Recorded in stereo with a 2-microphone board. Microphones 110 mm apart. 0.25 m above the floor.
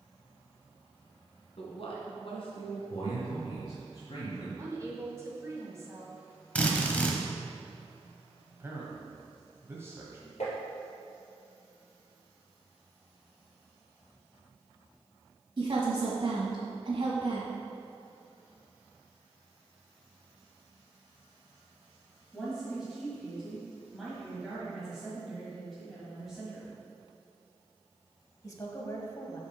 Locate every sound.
1.6 s a woman speaking: 60° left (ahead or behind), 2.5 m
2.9 s a man speaking: 45° left (ahead or behind), 1.8 m
4.6 s a woman speaking: 30° right (ahead or behind), 1.8 m
6.5 s a drill: 10° left (ahead or behind), 1.0 m
8.5 s a man speaking: 25° right (ahead or behind), 1.2 m
10.4 s tapping: 75° left (ahead or behind), 2.5 m
15.6 s a woman speaking: 50° right (ahead or behind), 1.5 m
22.3 s a woman speaking: centre (ahead or behind), 1.8 m
28.4 s a woman speaking: 30° left (ahead or behind), 1.0 m